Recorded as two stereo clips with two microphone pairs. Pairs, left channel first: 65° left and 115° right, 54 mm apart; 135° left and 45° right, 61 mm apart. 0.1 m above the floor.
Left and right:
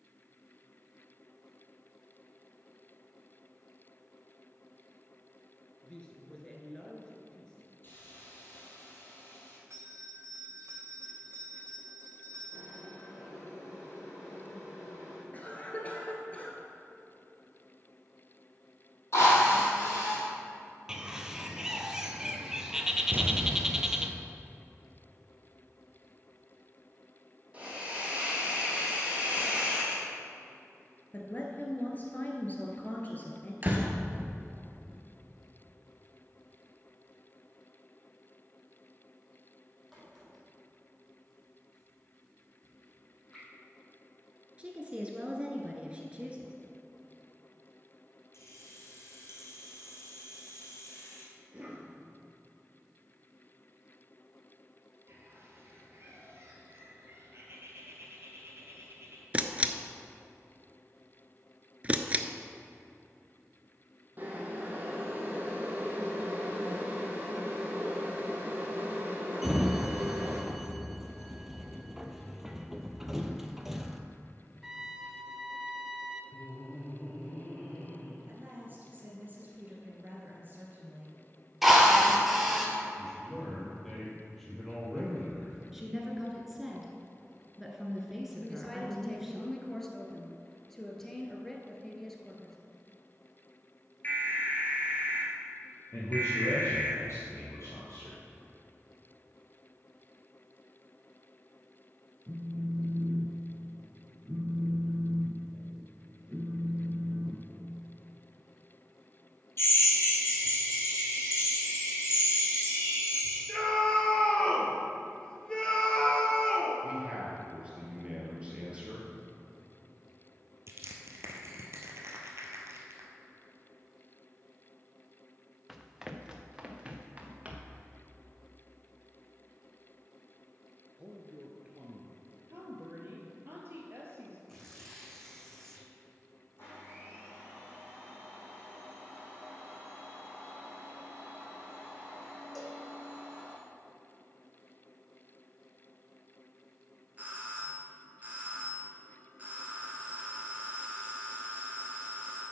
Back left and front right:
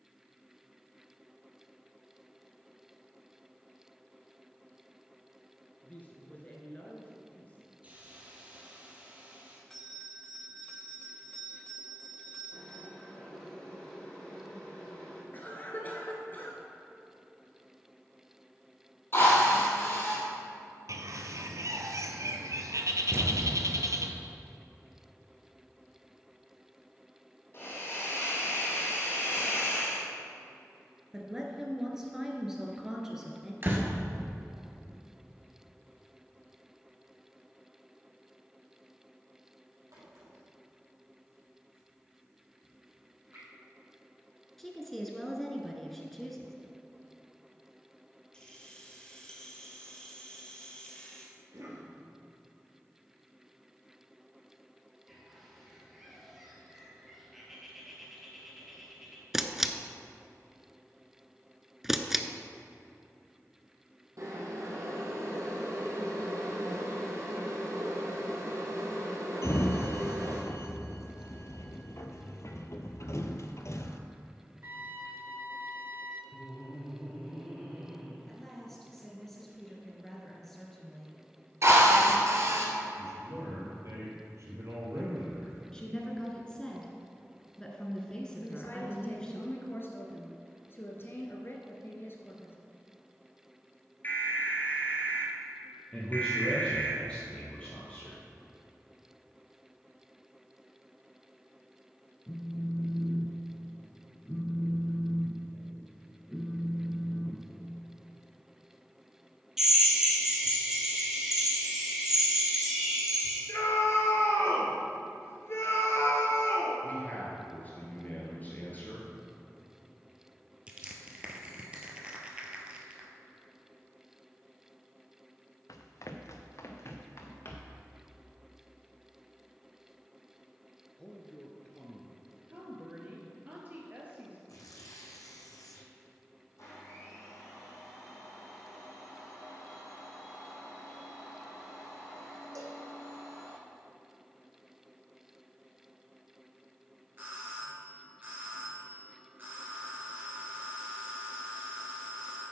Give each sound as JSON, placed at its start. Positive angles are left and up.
{"t": 5.8, "sound": "a woman speaking", "azimuth_deg": 120, "distance_m": 1.5}
{"t": 7.8, "sound": "a hiss", "azimuth_deg": 20, "distance_m": 1.6}
{"t": 9.7, "sound": "a bell", "azimuth_deg": -135, "distance_m": 1.7}
{"t": 12.5, "sound": "boiling", "azimuth_deg": 65, "distance_m": 3.0}
{"t": 15.3, "sound": "a cough", "azimuth_deg": 105, "distance_m": 1.7}
{"t": 19.1, "sound": "a drill", "azimuth_deg": 90, "distance_m": 2.5}
{"t": 20.9, "sound": "a bird", "azimuth_deg": -35, "distance_m": 0.7}
{"t": 23.1, "sound": "an explosion", "azimuth_deg": -75, "distance_m": 0.6}
{"t": 27.5, "sound": "a hiss", "azimuth_deg": 180, "distance_m": 2.0}
{"t": 31.1, "sound": "a woman speaking", "azimuth_deg": 35, "distance_m": 1.6}
{"t": 33.6, "sound": "a door slam", "azimuth_deg": -80, "distance_m": 1.5}
{"t": 39.9, "sound": "a crack", "azimuth_deg": -15, "distance_m": 3.5}
{"t": 44.6, "sound": "a woman speaking", "azimuth_deg": -145, "distance_m": 1.1}
{"t": 48.3, "sound": "keys jangling", "azimuth_deg": 65, "distance_m": 1.6}
{"t": 51.4, "sound": "a cough", "azimuth_deg": -50, "distance_m": 2.5}
{"t": 55.1, "sound": "a bird", "azimuth_deg": -130, "distance_m": 2.0}
{"t": 59.3, "sound": "a camera shutter", "azimuth_deg": -125, "distance_m": 0.5}
{"t": 64.2, "sound": "boiling", "azimuth_deg": -60, "distance_m": 2.0}
{"t": 69.4, "sound": "a sliding door", "azimuth_deg": 165, "distance_m": 0.7}
{"t": 74.6, "sound": "a trumpet", "azimuth_deg": -40, "distance_m": 0.7}
{"t": 76.3, "sound": "laughter", "azimuth_deg": 50, "distance_m": 1.9}
{"t": 78.3, "sound": "a woman speaking", "azimuth_deg": -140, "distance_m": 2.0}
{"t": 81.6, "sound": "a drill", "azimuth_deg": -30, "distance_m": 1.6}
{"t": 83.0, "sound": "a man speaking", "azimuth_deg": -15, "distance_m": 3.0}
{"t": 85.7, "sound": "a woman speaking", "azimuth_deg": 175, "distance_m": 1.3}
{"t": 88.4, "sound": "a woman speaking", "azimuth_deg": 150, "distance_m": 1.5}
{"t": 94.0, "sound": "an alarm", "azimuth_deg": 105, "distance_m": 1.8}
{"t": 95.9, "sound": "a man speaking", "azimuth_deg": 70, "distance_m": 2.5}
{"t": 102.3, "sound": "a phone buzzing", "azimuth_deg": -165, "distance_m": 0.9}
{"t": 109.6, "sound": "a drill", "azimuth_deg": 40, "distance_m": 3.0}
{"t": 113.5, "sound": "a scream", "azimuth_deg": 135, "distance_m": 2.5}
{"t": 116.8, "sound": "a man speaking", "azimuth_deg": -175, "distance_m": 2.0}
{"t": 120.7, "sound": "crushing", "azimuth_deg": -110, "distance_m": 1.2}
{"t": 125.7, "sound": "running footsteps", "azimuth_deg": 160, "distance_m": 1.1}
{"t": 131.0, "sound": "a man speaking", "azimuth_deg": -155, "distance_m": 1.4}
{"t": 132.5, "sound": "a woman speaking", "azimuth_deg": -95, "distance_m": 1.9}
{"t": 134.5, "sound": "tearing paper", "azimuth_deg": 150, "distance_m": 1.4}
{"t": 136.6, "sound": "a blender", "azimuth_deg": 110, "distance_m": 3.0}
{"t": 142.6, "sound": "a cowbell", "azimuth_deg": -25, "distance_m": 1.6}
{"t": 147.2, "sound": "a doorbell", "azimuth_deg": -75, "distance_m": 2.5}